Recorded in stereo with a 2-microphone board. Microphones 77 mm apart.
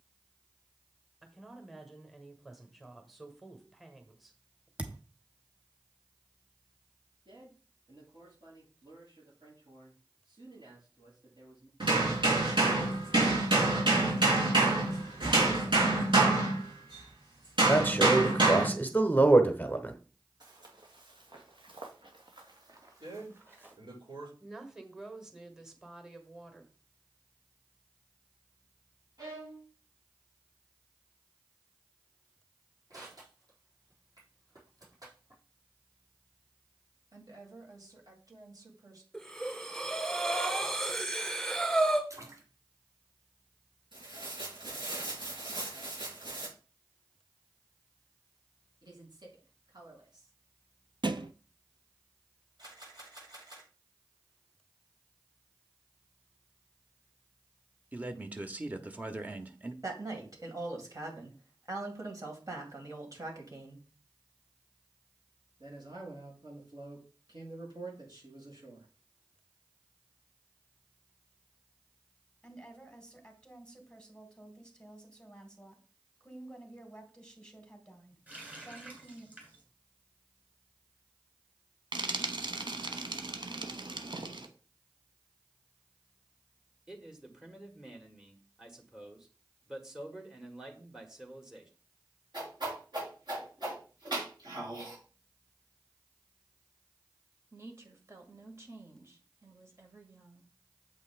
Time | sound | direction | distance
1.2 | a woman speaking | centre (ahead or behind) | 1.3 m
4.8 | a thud | 15° right (ahead or behind) | 1.1 m
7.2 | a man speaking | 70° right (ahead or behind) | 6.5 m
11.8 | hammering | 70° right (ahead or behind) | 4.5 m
17.7 | a man speaking | 25° left (ahead or behind) | 1.0 m
20.4 | footsteps | 55° right (ahead or behind) | 3.5 m
23.0 | a man speaking | 75° right (ahead or behind) | 7 m
24.4 | a woman speaking | 10° right (ahead or behind) | 1.5 m
29.2 | a violin | 50° right (ahead or behind) | 3 m
32.9 | crushing | 50° right (ahead or behind) | 4 m
37.1 | a woman speaking | 50° right (ahead or behind) | 2.5 m
39.1 | breathing | 5° left (ahead or behind) | 2.0 m
42.1 | a splash | 40° right (ahead or behind) | 1.7 m
43.9 | tearing paper | 75° right (ahead or behind) | 5.5 m
48.8 | a woman speaking | 65° right (ahead or behind) | 4 m
51.0 | a thud | 65° right (ahead or behind) | 0.8 m
52.6 | a camera shutter | 60° right (ahead or behind) | 7 m
57.9 | a man speaking | 20° right (ahead or behind) | 0.8 m
59.8 | a woman speaking | 45° right (ahead or behind) | 2.5 m
65.6 | a man speaking | 70° right (ahead or behind) | 4.5 m
72.4 | a woman speaking | 10° left (ahead or behind) | 2 m
78.3 | a running tap | 20° right (ahead or behind) | 3 m
81.9 | frying | 70° right (ahead or behind) | 1.1 m
86.9 | a man speaking | 5° right (ahead or behind) | 1.7 m
92.3 | a whoosh | 60° right (ahead or behind) | 5.5 m
97.5 | a woman speaking | 35° right (ahead or behind) | 1.7 m